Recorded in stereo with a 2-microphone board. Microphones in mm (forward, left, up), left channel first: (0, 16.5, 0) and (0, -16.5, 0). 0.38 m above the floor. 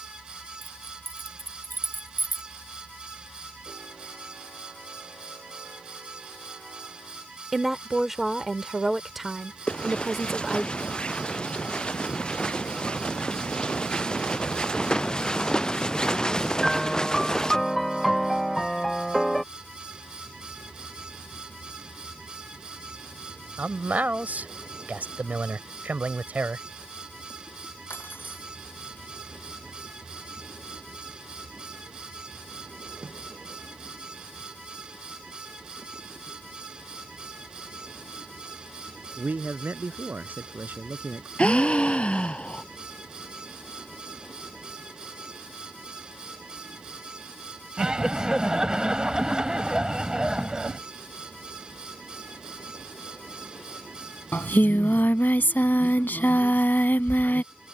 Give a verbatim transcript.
In that bourgeois and heroic time, in the presence of I... A mouse, gasped the milliner, trembling with terror. We have met before, said Felicia, looking at... You are my sunshine, my...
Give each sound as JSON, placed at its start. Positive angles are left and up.
{"t": 0.6, "sound": "keys jangling", "side_deg": -80}
{"t": 7.5, "sound": "a woman speaking", "side_deg": -5}
{"t": 9.7, "sound": "footsteps", "side_deg": 25}
{"t": 16.6, "sound": "a piano", "side_deg": 5}
{"t": 23.6, "sound": "a man speaking", "side_deg": -50}
{"t": 27.9, "sound": "cutlery clinking", "side_deg": 85}
{"t": 33.0, "sound": "a snare drum", "side_deg": -55}
{"t": 39.2, "sound": "a man speaking", "side_deg": -55}
{"t": 41.4, "sound": "a gasp", "side_deg": 30}
{"t": 47.8, "sound": "laughter", "side_deg": -20}
{"t": 54.3, "sound": "singing", "side_deg": 70}